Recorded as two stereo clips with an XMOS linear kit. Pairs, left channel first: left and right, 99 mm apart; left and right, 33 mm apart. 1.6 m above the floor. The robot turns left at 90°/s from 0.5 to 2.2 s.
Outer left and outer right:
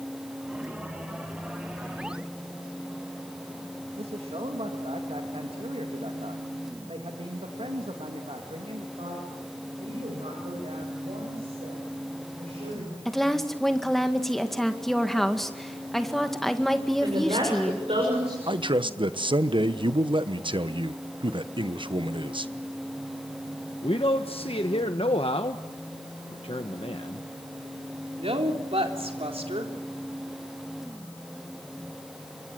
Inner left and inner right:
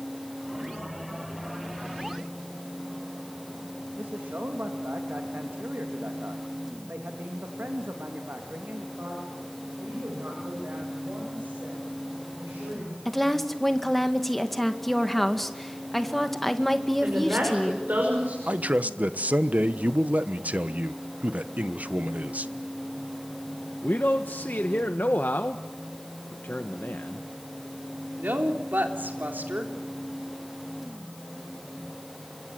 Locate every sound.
4.0 s a man speaking: 80° right, 2.5 m
9.0 s a woman speaking: 85° right, 9.5 m
13.1 s a woman speaking: 5° left (ahead or behind), 2 m
17.0 s a woman speaking: 75° right (ahead or behind), 6.5 m
18.5 s a man speaking: 55° right (ahead or behind), 1.2 m
23.8 s a man speaking: 70° left (ahead or behind), 1.2 m
28.2 s a woman speaking: 75° right (ahead or behind), 3.5 m